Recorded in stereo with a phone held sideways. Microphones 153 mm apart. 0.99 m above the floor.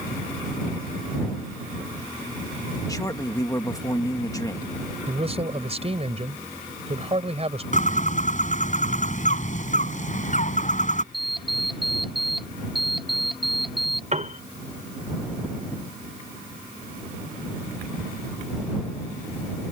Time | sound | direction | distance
2.9 | a man speaking | 25° left (ahead or behind) | ?
5.1 | a man speaking | 40° right (ahead or behind) | ?
7.7 | a bird | 55° left (ahead or behind) | ?
11.1 | an alarm clock | centre (ahead or behind) | ?
14.1 | a piano | 50° right (ahead or behind) | ?